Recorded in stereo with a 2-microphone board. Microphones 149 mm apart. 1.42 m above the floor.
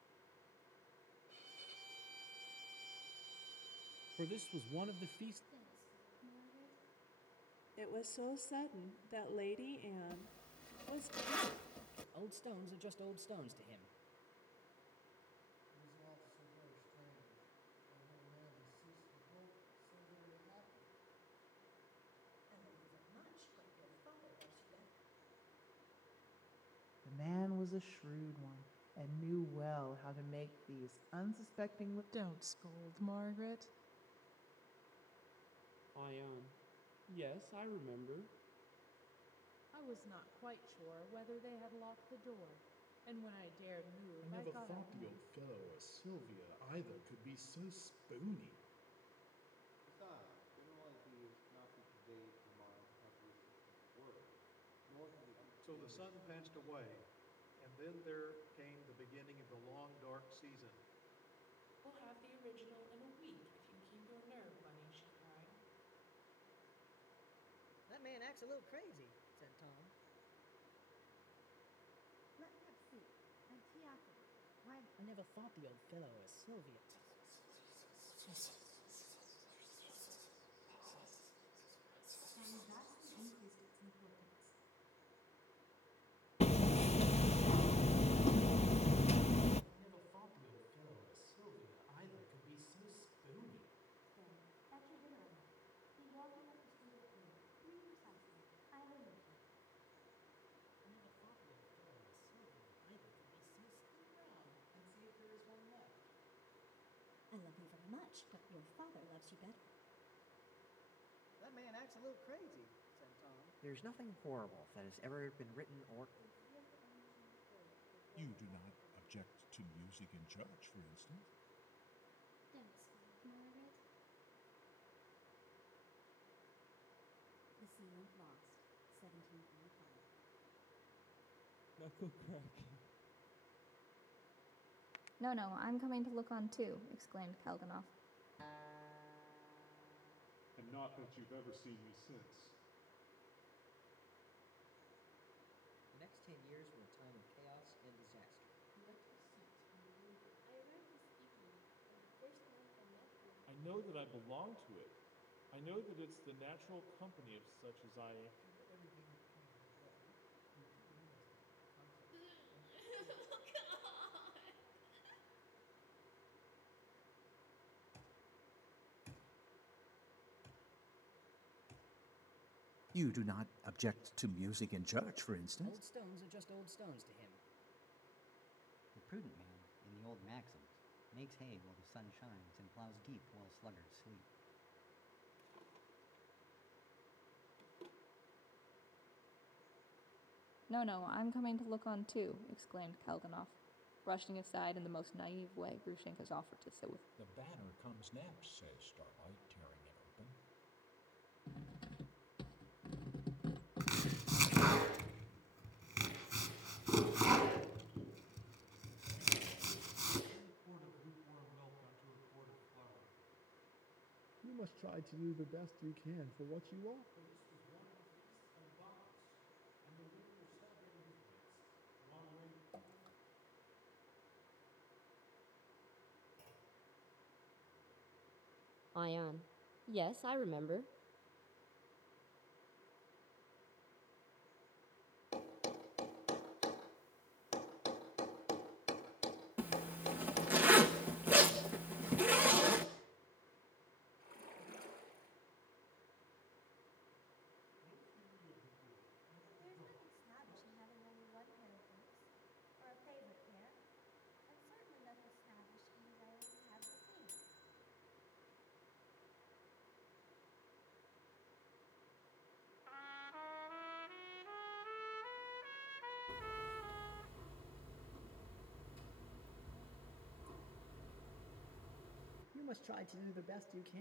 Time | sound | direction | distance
1.3 | a violin | 55° right (ahead or behind) | 3.5 m
4.2 | a man speaking | 75° right (ahead or behind) | 0.7 m
5.5 | a woman speaking | 70° right (ahead or behind) | 4 m
7.8 | a woman speaking | 65° left (ahead or behind) | 1.0 m
10.1 | a zipper | 5° left (ahead or behind) | 1.3 m
12.1 | a man speaking | 50° right (ahead or behind) | 1.5 m
15.7 | a man speaking | 75° right (ahead or behind) | 7.5 m
22.5 | a woman speaking | 55° right (ahead or behind) | 8 m
24.4 | a microwave | 60° right (ahead or behind) | 2.5 m
27.1 | a woman speaking | centre (ahead or behind) | 1.0 m
32.1 | a woman speaking | 20° right (ahead or behind) | 0.8 m
36.0 | a man speaking | 55° right (ahead or behind) | 1.3 m
39.7 | a woman speaking | 25° right (ahead or behind) | 2 m
44.2 | a man speaking | 85° right | 3 m
49.9 | a man speaking | 40° right (ahead or behind) | 3.5 m
55.6 | a man speaking | 5° left (ahead or behind) | 4 m
61.8 | a woman speaking | 45° right (ahead or behind) | 6.5 m
67.9 | a man speaking | 85° left | 0.9 m
72.4 | a woman speaking | 5° left (ahead or behind) | 2 m
75.0 | a man speaking | 60° right (ahead or behind) | 0.9 m
76.9 | whispering | 15° right (ahead or behind) | 1.9 m
82.3 | a woman speaking | 80° right | 9.5 m
86.4 | hammering | 45° left (ahead or behind) | 0.5 m
89.7 | a man speaking | 30° right (ahead or behind) | 6.5 m
94.1 | a woman speaking | 25° right (ahead or behind) | 4.5 m
100.8 | a man speaking | 35° left (ahead or behind) | 4.5 m
103.9 | a woman speaking | 70° right (ahead or behind) | 9 m
107.3 | a woman speaking | 50° right (ahead or behind) | 2 m
111.4 | a man speaking | 20° left (ahead or behind) | 2.5 m
113.6 | a man speaking | 10° left (ahead or behind) | 1.3 m
116.2 | a woman speaking | 20° right (ahead or behind) | 5.5 m
118.2 | a man speaking | 50° left (ahead or behind) | 0.9 m
122.5 | a woman speaking | 80° right | 3 m
127.6 | a woman speaking | 20° right (ahead or behind) | 2 m
131.8 | a crack | 45° left (ahead or behind) | 0.6 m
135.2 | a woman speaking | 25° right (ahead or behind) | 1.0 m
138.4 | a guitar | 10° right (ahead or behind) | 2 m
140.6 | a man speaking | 30° left (ahead or behind) | 2.0 m
145.9 | a man speaking | 80° right | 2.5 m
148.8 | a woman speaking | 75° right (ahead or behind) | 8 m
150.4 | a woman speaking | 80° right | 4.5 m
153.5 | a man speaking | 45° right (ahead or behind) | 1.8 m
158.4 | a man speaking | 30° right (ahead or behind) | 5 m
162.1 | crying | 50° right (ahead or behind) | 3.5 m
167.9 | an alarm clock | 20° right (ahead or behind) | 4.5 m
172.9 | a man speaking | 20° right (ahead or behind) | 0.6 m
175.6 | a man speaking | 70° right (ahead or behind) | 1.2 m
178.9 | a man speaking | 10° left (ahead or behind) | 1.4 m
185.4 | a drawer | 45° right (ahead or behind) | 1.6 m
190.7 | a woman speaking | 35° left (ahead or behind) | 0.7 m
197.2 | a man speaking | 40° left (ahead or behind) | 2 m
201.5 | cutlery clinking | 30° left (ahead or behind) | 0.6 m
203.8 | chopping | 20° right (ahead or behind) | 3.5 m
210.3 | a man speaking | 40° right (ahead or behind) | 9 m
214.4 | a man speaking | 70° right (ahead or behind) | 0.6 m
217.2 | a man speaking | 70° right (ahead or behind) | 7 m
222.7 | dripping | 35° right (ahead or behind) | 1.9 m
226.4 | a clunk | 75° right (ahead or behind) | 4.5 m
228.9 | a man speaking | 35° right (ahead or behind) | 0.5 m
235.3 | a thud | 50° left (ahead or behind) | 1.5 m
239.6 | a zipper | 10° right (ahead or behind) | 1.6 m
244.2 | a splash | 80° right | 7.5 m
247.8 | a man speaking | 60° right (ahead or behind) | 9.5 m
249.6 | a woman speaking | 25° right (ahead or behind) | 8.5 m
256.4 | a buzzer | 55° left (ahead or behind) | 1.0 m
262.9 | a trumpet | 10° right (ahead or behind) | 1.6 m
266.3 | hammering | 40° right (ahead or behind) | 3 m
272.5 | a man speaking | 75° right (ahead or behind) | 1.8 m